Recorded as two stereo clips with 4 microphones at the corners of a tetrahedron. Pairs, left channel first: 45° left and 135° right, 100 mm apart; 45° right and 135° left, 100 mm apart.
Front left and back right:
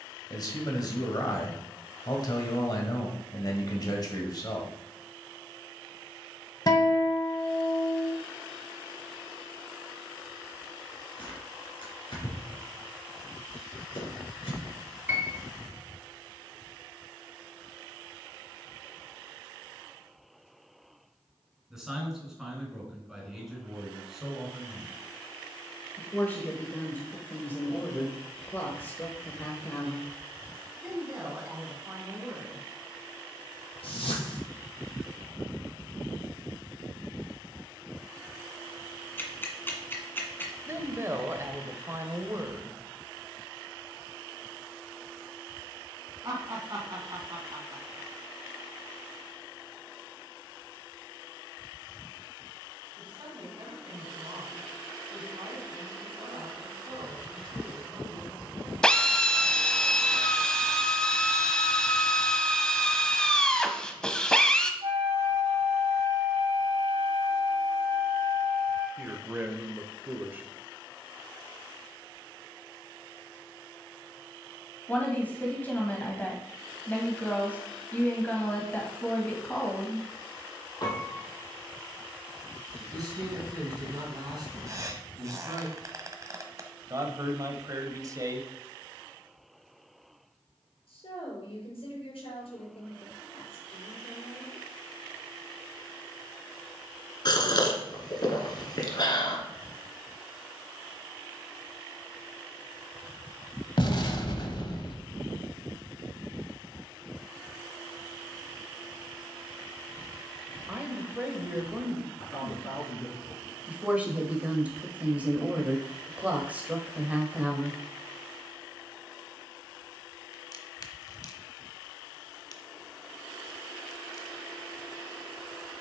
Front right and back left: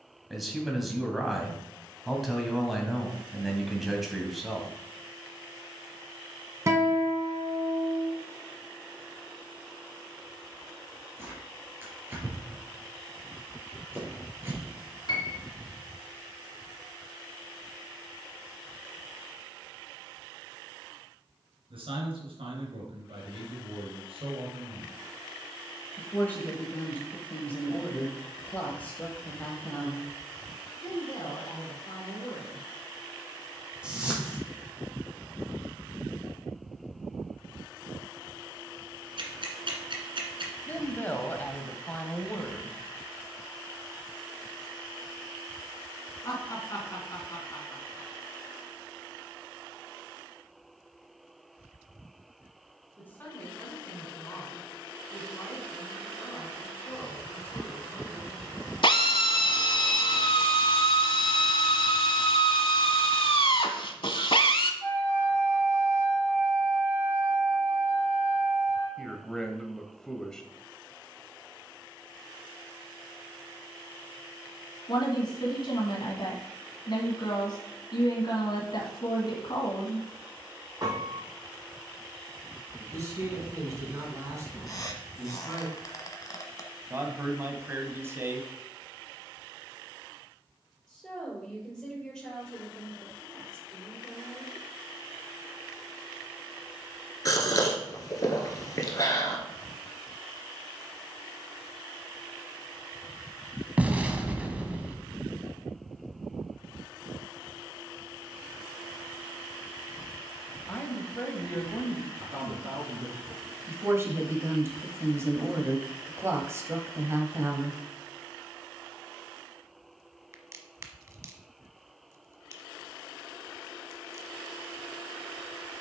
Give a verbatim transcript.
As human as you or I, I'll tell you all I know, and then you can judge for yourself. The silence was finally broken by the aged warrior so often named. Before she had begun to put things in order, the clock struck the half hour. Then Belle added a final word. Then Belle added a final word. The sun makes everything look wrong. There's quiet things that go like this close until it's totally different. You're grim and look foolish. One of these city gentlemen, I bet. Now you girls, you ain't gonna let that floor get cold. But this state of things did not last long. In spite... God heard my prayer to be saved. So, you consider your childhood a thing of the past, do you, Henry? I'm afraid we are going to... I found a thousand difficulties. Before she had begun to put things in order, the clock struck the half hour.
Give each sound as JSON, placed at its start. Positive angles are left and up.
{"t": 0.3, "sound": "a man speaking", "azimuth_deg": 45, "distance_m": 2.0}
{"t": 6.7, "sound": "a guitar", "azimuth_deg": 85, "distance_m": 1.9}
{"t": 11.2, "sound": "tearing paper", "azimuth_deg": 70, "distance_m": 3.5}
{"t": 15.1, "sound": "a piano", "azimuth_deg": -70, "distance_m": 3.0}
{"t": 21.7, "sound": "a man speaking", "azimuth_deg": 140, "distance_m": 3.5}
{"t": 26.0, "sound": "a woman speaking", "azimuth_deg": 0, "distance_m": 1.3}
{"t": 30.8, "sound": "a woman speaking", "azimuth_deg": -65, "distance_m": 3.0}
{"t": 33.8, "sound": "a whoosh", "azimuth_deg": 55, "distance_m": 3.0}
{"t": 39.2, "sound": "ticking", "azimuth_deg": 110, "distance_m": 1.5}
{"t": 40.7, "sound": "a woman speaking", "azimuth_deg": -100, "distance_m": 1.0}
{"t": 46.2, "sound": "laughter", "azimuth_deg": -95, "distance_m": 3.0}
{"t": 53.0, "sound": "a woman speaking", "azimuth_deg": -110, "distance_m": 3.0}
{"t": 58.8, "sound": "a drill", "azimuth_deg": -35, "distance_m": 0.8}
{"t": 64.8, "sound": "a flute", "azimuth_deg": -120, "distance_m": 2.5}
{"t": 69.0, "sound": "a man speaking", "azimuth_deg": -115, "distance_m": 0.9}
{"t": 74.9, "sound": "a woman speaking", "azimuth_deg": -25, "distance_m": 2.0}
{"t": 80.8, "sound": "a piano", "azimuth_deg": 90, "distance_m": 3.5}
{"t": 82.8, "sound": "a man speaking", "azimuth_deg": -175, "distance_m": 3.5}
{"t": 84.7, "sound": "a squeak", "azimuth_deg": -85, "distance_m": 1.1}
{"t": 86.9, "sound": "a man speaking", "azimuth_deg": -170, "distance_m": 1.3}
{"t": 90.9, "sound": "a woman speaking", "azimuth_deg": 40, "distance_m": 5.0}
{"t": 97.2, "sound": "a gasp", "azimuth_deg": 5, "distance_m": 1.5}
{"t": 103.8, "sound": "an explosion", "azimuth_deg": 65, "distance_m": 1.1}
{"t": 110.7, "sound": "a woman speaking", "azimuth_deg": -80, "distance_m": 1.4}
{"t": 112.2, "sound": "a man speaking", "azimuth_deg": 110, "distance_m": 4.0}
{"t": 113.7, "sound": "a woman speaking", "azimuth_deg": 165, "distance_m": 1.5}
{"t": 120.3, "sound": "a crack", "azimuth_deg": 85, "distance_m": 0.9}